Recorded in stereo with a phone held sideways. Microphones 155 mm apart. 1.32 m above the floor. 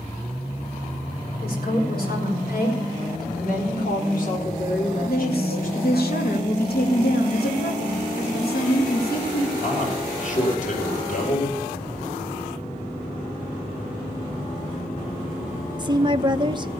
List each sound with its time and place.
1.4 s a woman speaking: 85° left, 5 m; by 3.2 s 80° left, 6 m
3.4 s a woman speaking: 65° left (ahead or behind), 5 m
5.0 s a woman speaking: 80° left, 2.5 m
9.6 s a man speaking: 55° left (ahead or behind), 5 m
15.8 s a woman speaking: 30° right (ahead or behind), 0.9 m